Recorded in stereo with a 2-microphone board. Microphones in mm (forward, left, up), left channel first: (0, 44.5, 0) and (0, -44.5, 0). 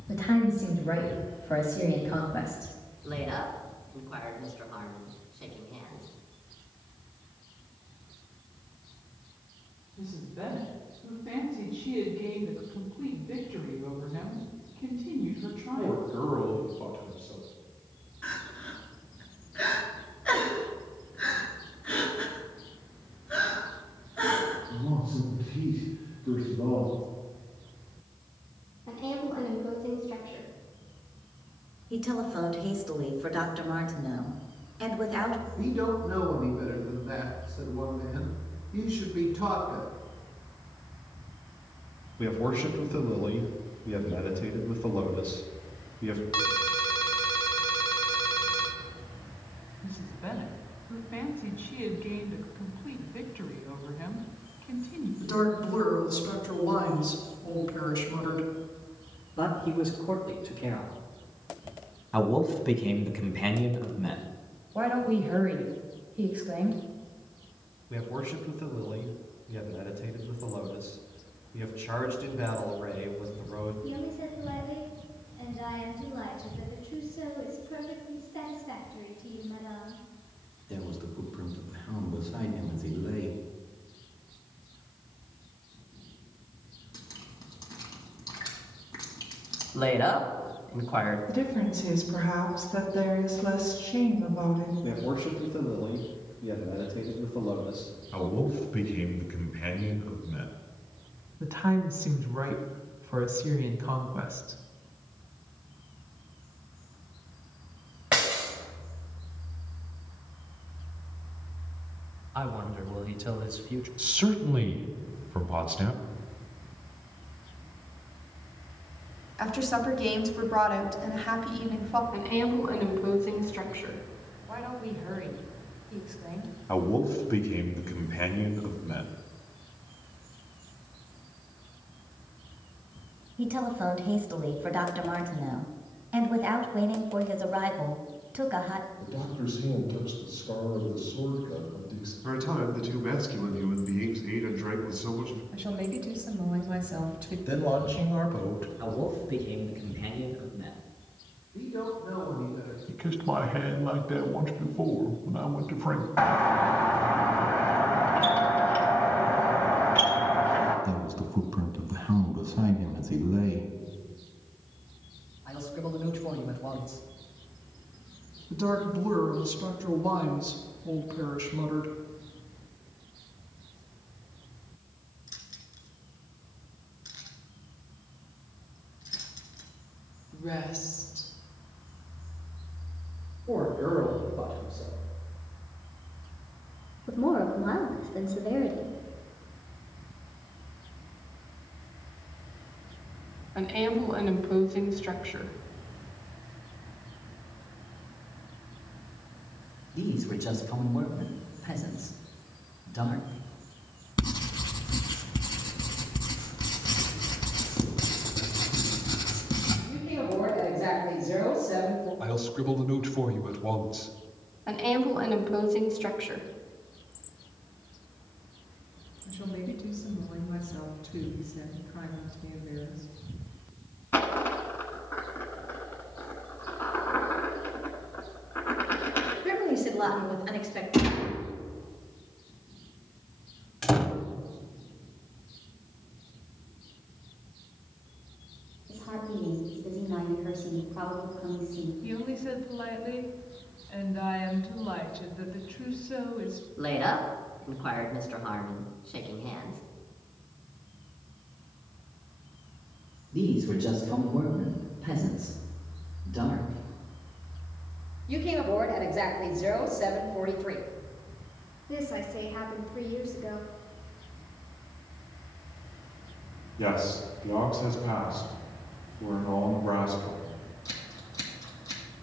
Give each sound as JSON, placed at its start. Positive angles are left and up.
{"t": 0.1, "sound": "a woman speaking", "side_deg": 35, "distance_m": 1.5}
{"t": 3.0, "sound": "a woman speaking", "side_deg": 5, "distance_m": 3.0}
{"t": 10.0, "sound": "a woman speaking", "side_deg": 0, "distance_m": 3.5}
{"t": 15.8, "sound": "a man speaking", "side_deg": 20, "distance_m": 1.9}
{"t": 18.2, "sound": "crying", "side_deg": 15, "distance_m": 1.8}
{"t": 24.7, "sound": "a man speaking", "side_deg": 25, "distance_m": 4.0}
{"t": 28.9, "sound": "a woman speaking", "side_deg": 50, "distance_m": 2.5}
{"t": 31.9, "sound": "a woman speaking", "side_deg": -5, "distance_m": 2.5}
{"t": 35.6, "sound": "a man speaking", "side_deg": -10, "distance_m": 2.5}
{"t": 42.2, "sound": "a man speaking", "side_deg": 20, "distance_m": 1.8}
{"t": 46.3, "sound": "a ringtone", "side_deg": 60, "distance_m": 0.7}
{"t": 49.8, "sound": "a woman speaking", "side_deg": 20, "distance_m": 1.3}
{"t": 55.2, "sound": "a woman speaking", "side_deg": 55, "distance_m": 2.5}
{"t": 59.4, "sound": "a man speaking", "side_deg": 65, "distance_m": 2.5}
{"t": 62.1, "sound": "a man speaking", "side_deg": 5, "distance_m": 1.4}
{"t": 64.8, "sound": "a woman speaking", "side_deg": -20, "distance_m": 1.2}
{"t": 67.9, "sound": "a man speaking", "side_deg": 25, "distance_m": 1.3}
{"t": 73.8, "sound": "a woman speaking", "side_deg": 45, "distance_m": 5.0}
{"t": 80.7, "sound": "a man speaking", "side_deg": 10, "distance_m": 3.5}
{"t": 86.9, "sound": "dripping", "side_deg": 50, "distance_m": 1.9}
{"t": 89.7, "sound": "a woman speaking", "side_deg": 25, "distance_m": 1.2}
{"t": 91.3, "sound": "a woman speaking", "side_deg": 35, "distance_m": 3.5}
{"t": 94.8, "sound": "a man speaking", "side_deg": 60, "distance_m": 4.0}
{"t": 98.1, "sound": "a man speaking", "side_deg": 25, "distance_m": 1.9}
{"t": 101.4, "sound": "a woman speaking", "side_deg": -30, "distance_m": 1.2}
{"t": 108.1, "sound": "breaking glass", "side_deg": -15, "distance_m": 5.0}
{"t": 112.3, "sound": "a man speaking", "side_deg": -20, "distance_m": 1.2}
{"t": 114.0, "sound": "a man speaking", "side_deg": -15, "distance_m": 1.0}
{"t": 119.4, "sound": "a woman speaking", "side_deg": 0, "distance_m": 1.4}
{"t": 122.1, "sound": "a woman speaking", "side_deg": 30, "distance_m": 1.7}
{"t": 124.5, "sound": "a woman speaking", "side_deg": -10, "distance_m": 1.5}
{"t": 126.7, "sound": "a man speaking", "side_deg": 30, "distance_m": 1.1}
{"t": 133.4, "sound": "a woman speaking", "side_deg": -20, "distance_m": 1.0}
{"t": 139.0, "sound": "a man speaking", "side_deg": 70, "distance_m": 4.5}
{"t": 142.2, "sound": "a man speaking", "side_deg": -10, "distance_m": 2.0}
{"t": 145.5, "sound": "a woman speaking", "side_deg": -15, "distance_m": 1.7}
{"t": 147.5, "sound": "a man speaking", "side_deg": 30, "distance_m": 1.3}
{"t": 148.8, "sound": "a man speaking", "side_deg": -25, "distance_m": 3.0}
{"t": 151.5, "sound": "a man speaking", "side_deg": 65, "distance_m": 2.5}
{"t": 152.9, "sound": "a man speaking", "side_deg": 5, "distance_m": 1.5}
{"t": 156.2, "sound": "a doorbell", "side_deg": 20, "distance_m": 1.5}
{"t": 160.8, "sound": "a man speaking", "side_deg": -35, "distance_m": 1.2}
{"t": 165.4, "sound": "a man speaking", "side_deg": 30, "distance_m": 1.8}
{"t": 168.5, "sound": "a woman speaking", "side_deg": -25, "distance_m": 1.8}
{"t": 175.3, "sound": "keys jangling", "side_deg": -40, "distance_m": 1.8}
{"t": 180.3, "sound": "a woman speaking", "side_deg": 30, "distance_m": 3.0}
{"t": 183.5, "sound": "a man speaking", "side_deg": -5, "distance_m": 4.0}
{"t": 187.1, "sound": "a woman speaking", "side_deg": 55, "distance_m": 2.0}
{"t": 193.6, "sound": "a woman speaking", "side_deg": -5, "distance_m": 1.1}
{"t": 199.9, "sound": "a man speaking", "side_deg": 35, "distance_m": 1.7}
{"t": 204.2, "sound": "writing", "side_deg": 55, "distance_m": 0.8}
{"t": 209.9, "sound": "a woman speaking", "side_deg": 35, "distance_m": 4.0}
{"t": 212.2, "sound": "a man speaking", "side_deg": 0, "distance_m": 1.0}
{"t": 214.7, "sound": "a woman speaking", "side_deg": 0, "distance_m": 1.3}
{"t": 219.2, "sound": "a woman speaking", "side_deg": 60, "distance_m": 2.5}
{"t": 224.1, "sound": "a dropped coin", "side_deg": 25, "distance_m": 1.0}
{"t": 229.4, "sound": "a woman speaking", "side_deg": -5, "distance_m": 3.0}
{"t": 230.9, "sound": "a gunshot", "side_deg": 0, "distance_m": 4.0}
{"t": 233.8, "sound": "a door slam", "side_deg": 5, "distance_m": 0.7}
{"t": 238.9, "sound": "a woman speaking", "side_deg": 10, "distance_m": 1.8}
{"t": 242.0, "sound": "a woman speaking", "side_deg": 15, "distance_m": 1.6}
{"t": 246.8, "sound": "a woman speaking", "side_deg": 15, "distance_m": 2.0}
{"t": 253.3, "sound": "a man speaking", "side_deg": 0, "distance_m": 4.0}
{"t": 258.3, "sound": "a woman speaking", "side_deg": 10, "distance_m": 3.5}
{"t": 261.9, "sound": "a woman speaking", "side_deg": 50, "distance_m": 2.0}
{"t": 266.8, "sound": "a man speaking", "side_deg": 65, "distance_m": 3.5}
{"t": 270.9, "sound": "scissors", "side_deg": 40, "distance_m": 2.5}